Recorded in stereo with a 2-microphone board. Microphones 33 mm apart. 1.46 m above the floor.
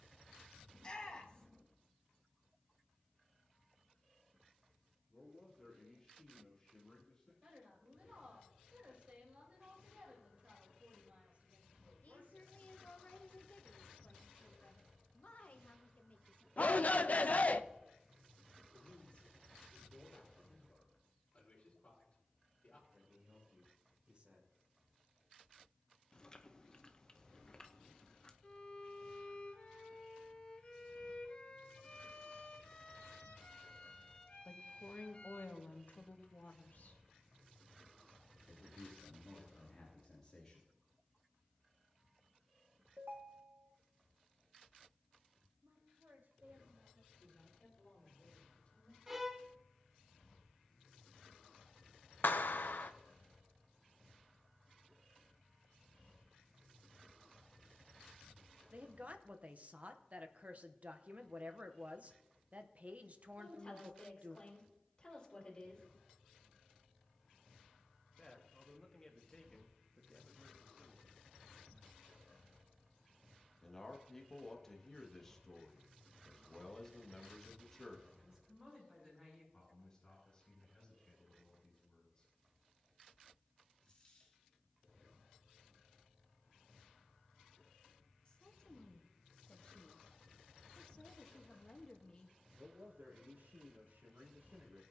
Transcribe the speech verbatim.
Well, was there any sheen of shimmering distance? I do not move at all. Better stay in London altogether than travel forty miles to get to me. He certainly is already ridiculous, exclaimed Cleopatra. My, how he can make this happen. The news is brought out of Edinburgh. A gracious prophet, the up- Let me help you, he said. Like pouring oil on troubled waters. It produced a most unhappy sensation. My courage fails me. Trusties, I can't long avoid it. It's too much. They had got what they sought, that accursed document, whatever it was. That page torn oh, from tell the book. Us, they exclaimed. Tell us what it is. That, although nothing had been taken, the damage was considerable. And our people ought to hear this story, as well as the members of the church. I was promoted by the naive. Papa Mustafa seemed to hesitate a little at these words. Certainly, said she. The service you have rendered me. Well, was there any sheen of shimmering disintegrate?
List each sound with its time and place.
0.7 s a shout: 30° left (ahead or behind), 1.9 m
5.1 s a man speaking: 20° left (ahead or behind), 3.5 m
7.4 s a woman speaking: 40° right (ahead or behind), 6.5 m
12.0 s a woman speaking: 55° left (ahead or behind), 1.4 m
16.6 s a shout: 50° left (ahead or behind), 0.7 m
18.7 s a man speaking: 35° left (ahead or behind), 4 m
22.9 s a man speaking: 35° right (ahead or behind), 5.5 m
26.1 s chewing: 25° left (ahead or behind), 0.8 m
28.4 s a violin: 35° left (ahead or behind), 1.6 m
34.5 s a woman speaking: 60° left (ahead or behind), 1.7 m
38.5 s a man speaking: 15° left (ahead or behind), 3 m
43.0 s a ringtone: 75° right (ahead or behind), 2.0 m
45.6 s a woman speaking: 70° right (ahead or behind), 2 m
47.2 s a woman speaking: 35° left (ahead or behind), 4 m
49.1 s a violin: 10° right (ahead or behind), 0.7 m
52.2 s a clap: 70° left (ahead or behind), 0.6 m
58.7 s a woman speaking: 45° right (ahead or behind), 0.9 m
63.4 s a woman speaking: 25° left (ahead or behind), 5 m
68.2 s a man speaking: 20° left (ahead or behind), 1.7 m
73.6 s a man speaking: 10° left (ahead or behind), 1.9 m
78.2 s a woman speaking: 15° right (ahead or behind), 7.5 m
79.5 s a man speaking: 25° left (ahead or behind), 7 m
83.8 s a dropped coin: 20° left (ahead or behind), 6 m
88.2 s a woman speaking: 35° left (ahead or behind), 1.4 m
92.5 s a man speaking: 85° right, 3.5 m